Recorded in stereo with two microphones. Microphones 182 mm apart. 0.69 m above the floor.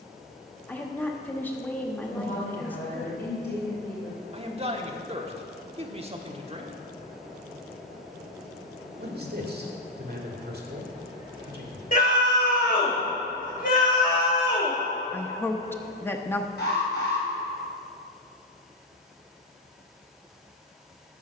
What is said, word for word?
I have not finished weighing my life against her. I am dying of thirst. Give me something to drink. What is this? demanded the first boy. No! No! I hoped that nothing...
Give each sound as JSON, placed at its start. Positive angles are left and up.
{"t": 0.7, "sound": "a woman speaking", "side_deg": 10, "distance_m": 1.3}
{"t": 2.1, "sound": "a woman speaking", "side_deg": 70, "distance_m": 2.5}
{"t": 4.3, "sound": "a man speaking", "side_deg": -35, "distance_m": 1.2}
{"t": 8.9, "sound": "a man speaking", "side_deg": -60, "distance_m": 2.0}
{"t": 11.9, "sound": "a scream", "side_deg": 50, "distance_m": 1.1}
{"t": 15.1, "sound": "a woman speaking", "side_deg": 10, "distance_m": 0.7}
{"t": 16.6, "sound": "an alarm", "side_deg": 75, "distance_m": 3.5}